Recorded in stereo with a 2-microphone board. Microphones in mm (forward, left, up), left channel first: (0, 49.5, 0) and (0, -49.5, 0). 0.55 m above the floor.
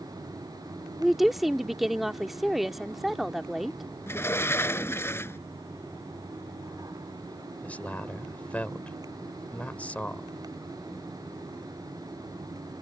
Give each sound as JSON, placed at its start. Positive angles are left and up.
{"t": 1.0, "sound": "a woman speaking", "side_deg": 0}
{"t": 4.1, "sound": "a sliding door", "side_deg": 25}
{"t": 7.6, "sound": "a man speaking", "side_deg": 15}